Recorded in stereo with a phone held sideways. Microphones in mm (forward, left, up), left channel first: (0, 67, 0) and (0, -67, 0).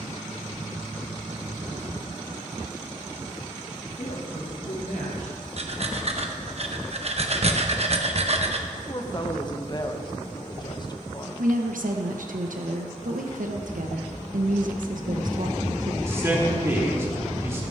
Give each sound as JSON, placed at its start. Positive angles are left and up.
{"t": 4.0, "sound": "a woman speaking", "side_deg": 65, "distance_m": 2.5}
{"t": 5.6, "sound": "breathing", "side_deg": -50, "distance_m": 1.0}
{"t": 8.7, "sound": "a woman speaking", "side_deg": 35, "distance_m": 1.2}
{"t": 11.4, "sound": "a woman speaking", "side_deg": -85, "distance_m": 1.5}
{"t": 16.1, "sound": "a man speaking", "side_deg": -20, "distance_m": 3.5}